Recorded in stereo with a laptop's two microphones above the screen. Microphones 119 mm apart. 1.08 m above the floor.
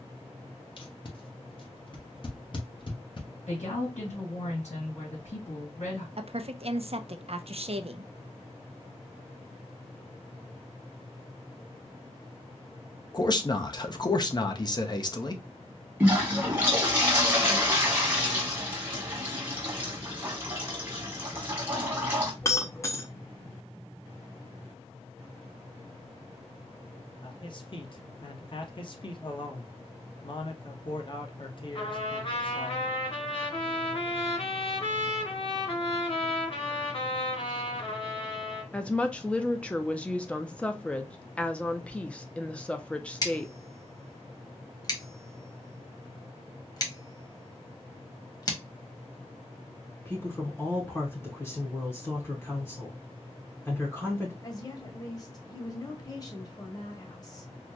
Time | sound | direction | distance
0.8 | tape being pulled | 45° left (ahead or behind) | 1.0 m
3.5 | a woman speaking | 80° left | 2.5 m
6.2 | a woman speaking | 60° right (ahead or behind) | 0.5 m
13.1 | a man speaking | 40° left (ahead or behind) | 0.7 m
16.0 | a toilet flushing | 20° right (ahead or behind) | 1.1 m
22.4 | breaking glass | 25° left (ahead or behind) | 0.6 m
27.2 | a man speaking | 45° left (ahead or behind) | 1.0 m
31.8 | a trumpet | 55° left (ahead or behind) | 1.5 m
38.7 | a woman speaking | 10° left (ahead or behind) | 0.6 m
43.2 | scissors | 35° left (ahead or behind) | 0.8 m
50.0 | a woman speaking | 20° left (ahead or behind) | 0.8 m
54.4 | a woman speaking | 35° left (ahead or behind) | 1.4 m